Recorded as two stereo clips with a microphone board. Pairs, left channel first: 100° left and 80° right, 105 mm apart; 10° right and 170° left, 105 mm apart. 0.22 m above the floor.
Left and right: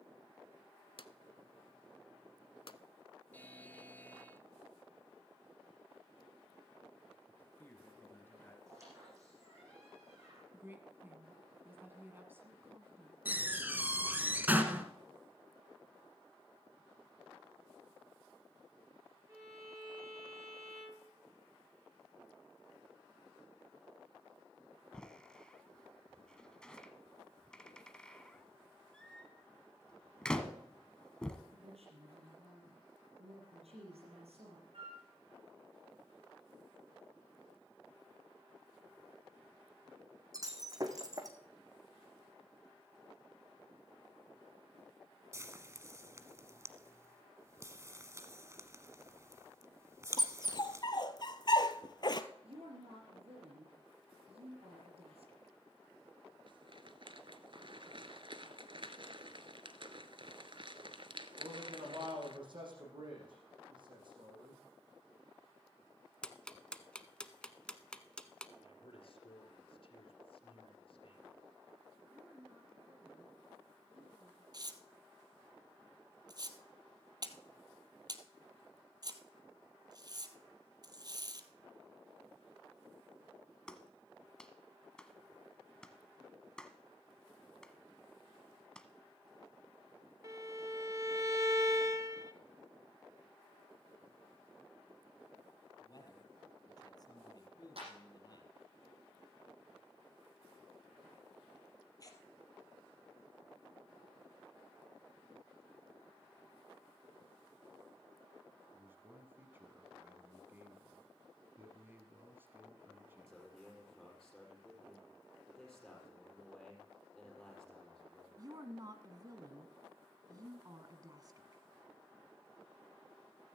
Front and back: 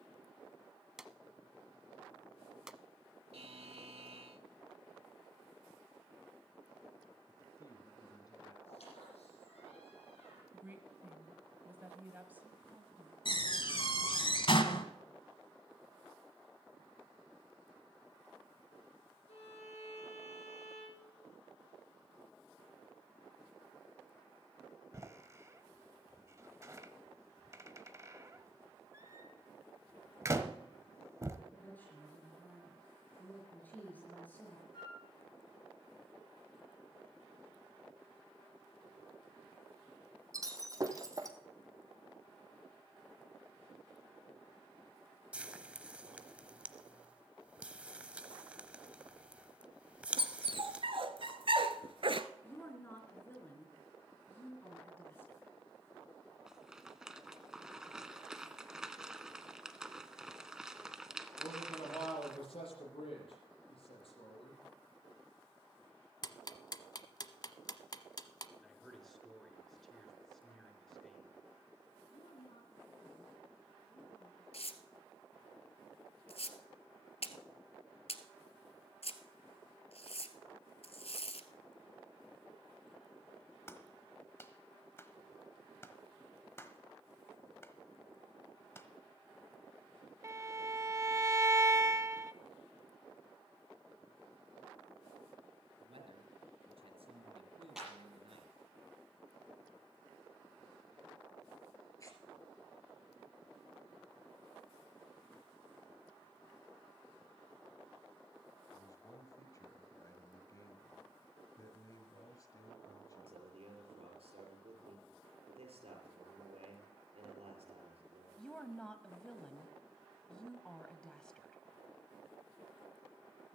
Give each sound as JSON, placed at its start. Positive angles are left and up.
{"t": 1.0, "sound": "a drawer", "azimuth_deg": 85, "distance_m": 0.7}
{"t": 3.3, "sound": "a buzzer", "azimuth_deg": 170, "distance_m": 0.8}
{"t": 7.3, "sound": "a man speaking", "azimuth_deg": 35, "distance_m": 2.5}
{"t": 8.7, "sound": "a squeak", "azimuth_deg": -20, "distance_m": 7.5}
{"t": 10.5, "sound": "a woman speaking", "azimuth_deg": -130, "distance_m": 1.7}
{"t": 13.2, "sound": "a door slam", "azimuth_deg": -10, "distance_m": 1.5}
{"t": 19.3, "sound": "a violin", "azimuth_deg": -20, "distance_m": 9.0}
{"t": 24.9, "sound": "a door slam", "azimuth_deg": 170, "distance_m": 1.1}
{"t": 31.5, "sound": "a woman speaking", "azimuth_deg": -85, "distance_m": 4.5}
{"t": 34.7, "sound": "a flute", "azimuth_deg": -60, "distance_m": 9.5}
{"t": 40.3, "sound": "breaking glass", "azimuth_deg": -135, "distance_m": 1.7}
{"t": 45.3, "sound": "frying", "azimuth_deg": -120, "distance_m": 1.0}
{"t": 50.2, "sound": "a dog barking", "azimuth_deg": 145, "distance_m": 0.9}
{"t": 52.4, "sound": "a woman speaking", "azimuth_deg": -80, "distance_m": 4.0}
{"t": 56.5, "sound": "a rattle", "azimuth_deg": -105, "distance_m": 0.9}
{"t": 61.4, "sound": "a man speaking", "azimuth_deg": -40, "distance_m": 8.0}
{"t": 66.2, "sound": "ticking", "azimuth_deg": 20, "distance_m": 0.8}
{"t": 68.6, "sound": "a man speaking", "azimuth_deg": 75, "distance_m": 4.5}
{"t": 72.1, "sound": "a woman speaking", "azimuth_deg": -15, "distance_m": 2.5}
{"t": 74.5, "sound": "tearing paper", "azimuth_deg": -30, "distance_m": 1.2}
{"t": 83.7, "sound": "a clap", "azimuth_deg": 25, "distance_m": 1.2}
{"t": 90.2, "sound": "a violin", "azimuth_deg": -130, "distance_m": 0.5}
{"t": 95.8, "sound": "a man speaking", "azimuth_deg": 150, "distance_m": 3.5}
{"t": 97.8, "sound": "a clap", "azimuth_deg": -105, "distance_m": 7.5}
{"t": 102.0, "sound": "tearing paper", "azimuth_deg": 45, "distance_m": 2.0}
{"t": 108.7, "sound": "a man speaking", "azimuth_deg": -25, "distance_m": 1.9}
{"t": 113.3, "sound": "a man speaking", "azimuth_deg": -175, "distance_m": 6.0}
{"t": 118.4, "sound": "a woman speaking", "azimuth_deg": -90, "distance_m": 1.3}